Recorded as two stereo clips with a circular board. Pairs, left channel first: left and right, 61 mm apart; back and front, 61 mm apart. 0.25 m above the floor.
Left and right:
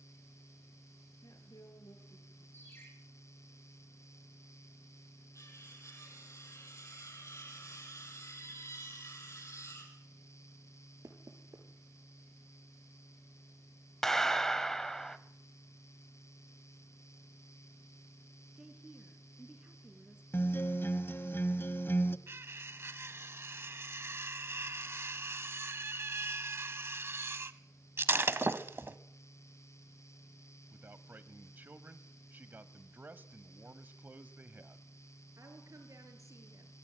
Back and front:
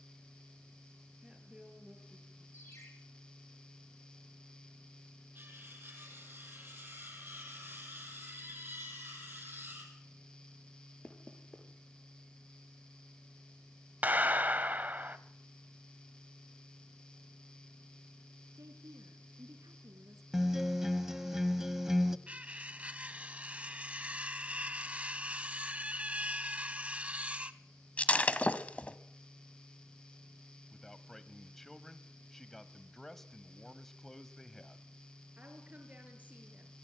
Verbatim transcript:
Ja, heel mogelijk. Without frightening the children, she got them dressed in the warmest clothes they had. I will come down and see them.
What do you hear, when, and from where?
1.2 s a woman speaking: 80° left, 6 m; by 2.4 s 85° left, 6 m
2.5 s a ringtone: 140° left, 8.5 m
5.3 s cutlery clinking: 55° left, 5.5 m
11.0 s knocking: 110° right, 4 m
14.0 s a clap: 15° left, 1.2 m
18.6 s a woman speaking: 15° right, 2.5 m
20.3 s a guitar: 80° left, 0.9 m
22.3 s cutlery clinking: 60° right, 0.9 m
28.0 s breaking glass: 120° right, 1.1 m
30.7 s a man speaking: 100° right, 1.2 m
35.4 s a woman speaking: 65° right, 5.5 m